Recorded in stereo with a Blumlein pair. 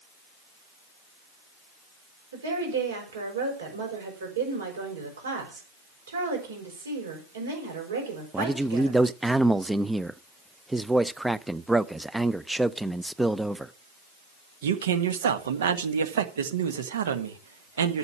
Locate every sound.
2.3 s a woman speaking: 65° right, 6 m
8.3 s a man speaking: 5° right, 0.5 m
14.6 s a man speaking: 65° right, 1.3 m